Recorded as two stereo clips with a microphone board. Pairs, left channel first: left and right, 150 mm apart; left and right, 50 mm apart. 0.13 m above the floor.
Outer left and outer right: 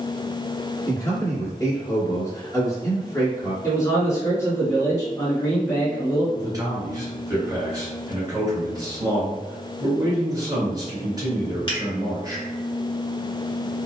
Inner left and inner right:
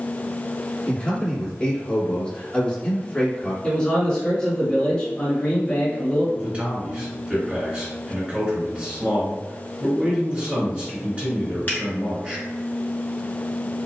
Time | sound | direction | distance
0.9 | a man speaking | 20° left (ahead or behind) | 1.8 m
3.6 | a man speaking | 20° left (ahead or behind) | 1.1 m
6.3 | a man speaking | 25° right (ahead or behind) | 1.9 m
11.7 | a finger snap | 35° left (ahead or behind) | 1.1 m